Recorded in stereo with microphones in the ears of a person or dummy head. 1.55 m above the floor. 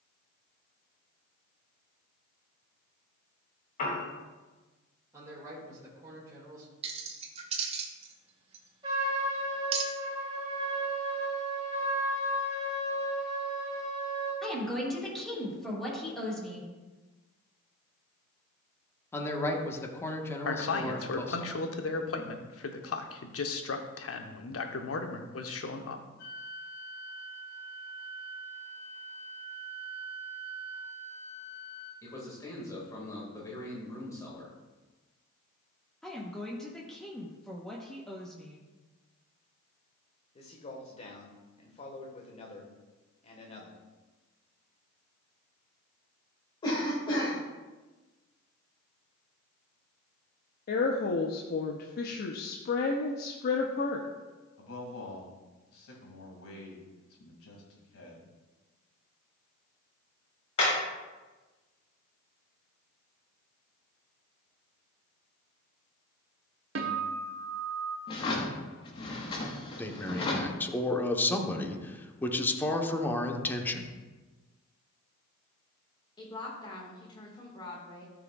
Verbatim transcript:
On their right was the corner general's I am going to the king for what he owes me. On their right was the corner Our general store clients and were post punctual to their appointment, for the clock had just struck ten when Doctor Mortimer was shown up. It was a stanza from the Bavarian Broom Cellar. I am going to the king for what he owes me. This he gulped down, and followed with another, and another. Air holes formed, fissures sprang and spread apart. Above all, the sycamore waved its majestic head. Saint Mary Axe, or of somebody, which is far from our intention. A block down, he turned from Broadway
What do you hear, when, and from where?
3.8 s a piano: 55° left (ahead or behind), 4 m
5.1 s a man speaking: 20° right (ahead or behind), 2 m
6.8 s keys jangling: 40° right (ahead or behind), 1.1 m
8.8 s a trumpet: 20° right (ahead or behind), 3.5 m
14.4 s a woman speaking: centre (ahead or behind), 3.5 m
19.1 s a man speaking: 15° left (ahead or behind), 1.4 m
20.4 s a man speaking: 75° left (ahead or behind), 0.9 m
26.2 s a flute: 70° left (ahead or behind), 2.5 m
32.0 s a man speaking: 20° left (ahead or behind), 2 m
36.0 s a woman speaking: centre (ahead or behind), 1.0 m
40.4 s a man speaking: 45° left (ahead or behind), 1.5 m
46.6 s a cough: 30° left (ahead or behind), 2 m
50.7 s a woman speaking: 55° left (ahead or behind), 0.8 m
54.6 s a man speaking: 80° left, 2.5 m
60.6 s hammering: 45° left (ahead or behind), 4 m
66.8 s a guitar: 70° right (ahead or behind), 1.2 m
68.1 s a drawer: 40° left (ahead or behind), 1.3 m
69.8 s a man speaking: 10° left (ahead or behind), 1.0 m
76.2 s a woman speaking: 30° left (ahead or behind), 1.9 m